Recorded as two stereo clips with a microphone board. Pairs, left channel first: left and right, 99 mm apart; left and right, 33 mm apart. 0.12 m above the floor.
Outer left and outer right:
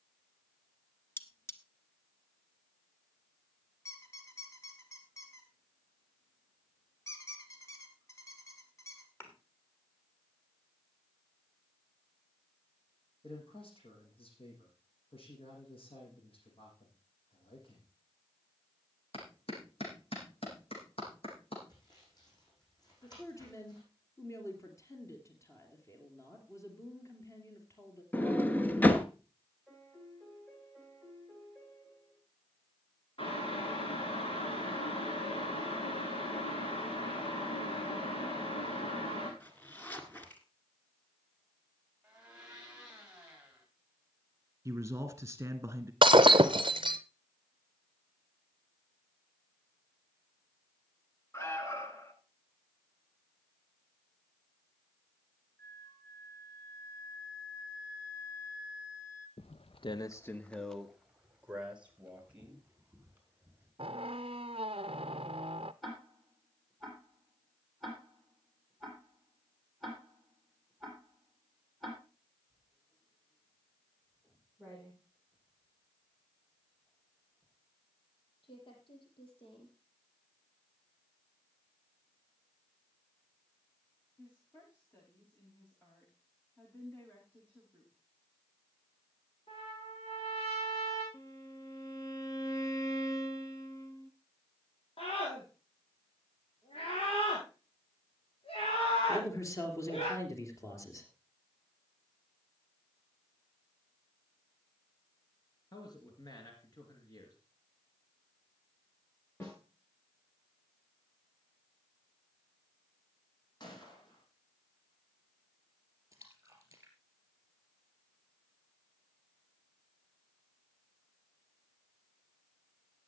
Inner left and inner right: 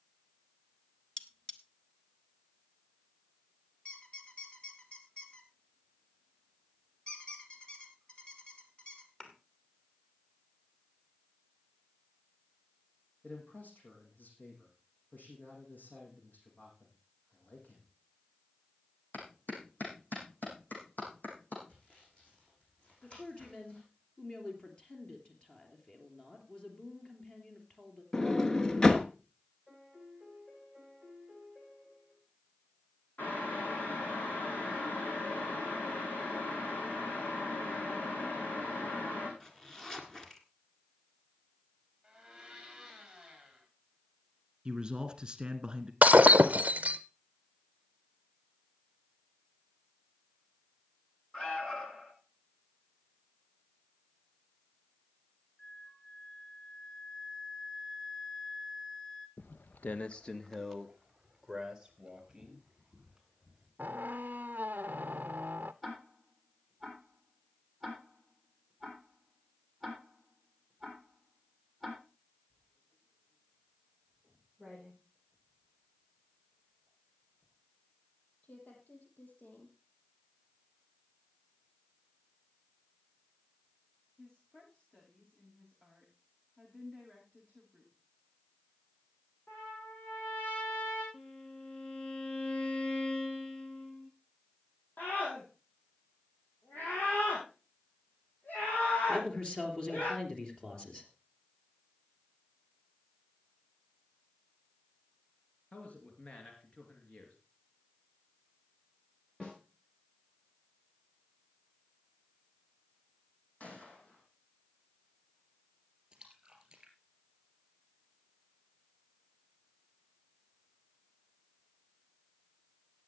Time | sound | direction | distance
1.2 | cutlery clinking | 25° left (ahead or behind) | 0.9 m
3.9 | a squeak | 30° left (ahead or behind) | 2 m
9.2 | a thud | 25° left (ahead or behind) | 3 m
13.2 | a man speaking | 70° left (ahead or behind) | 6 m
19.1 | a clap | 75° left (ahead or behind) | 6 m
21.7 | sawing | 45° left (ahead or behind) | 6.5 m
23.0 | a woman speaking | 30° left (ahead or behind) | 2.5 m
28.1 | a sliding door | 20° left (ahead or behind) | 0.9 m
29.7 | a piano | 5° left (ahead or behind) | 7.5 m
33.2 | boiling | 65° left (ahead or behind) | 3 m
39.4 | a zipper | 20° left (ahead or behind) | 1.7 m
42.0 | a blender | 10° right (ahead or behind) | 4 m
44.6 | a man speaking | 30° right (ahead or behind) | 1.3 m
46.0 | breaking glass | 55° right (ahead or behind) | 0.7 m
51.3 | an alarm | 25° left (ahead or behind) | 2.0 m
55.6 | a flute | 25° left (ahead or behind) | 1.9 m
59.4 | footsteps | 80° left | 0.8 m
63.8 | a squeak | 70° right (ahead or behind) | 0.5 m
65.8 | ticking | centre (ahead or behind) | 3.5 m
72.5 | writing | 5° left (ahead or behind) | 8 m
78.4 | a woman speaking | 60° left (ahead or behind) | 3.5 m
84.2 | a woman speaking | 20° left (ahead or behind) | 8.5 m
89.5 | a trumpet | 80° left | 6 m
91.1 | a violin | 35° left (ahead or behind) | 1.4 m
95.0 | a scream | 70° left (ahead or behind) | 4 m
99.1 | a man speaking | 30° left (ahead or behind) | 3 m
105.7 | a man speaking | 45° left (ahead or behind) | 2.5 m
109.4 | a snare drum | 25° left (ahead or behind) | 7 m
113.6 | a gunshot | 50° left (ahead or behind) | 4 m
116.1 | a splash | 25° right (ahead or behind) | 2.5 m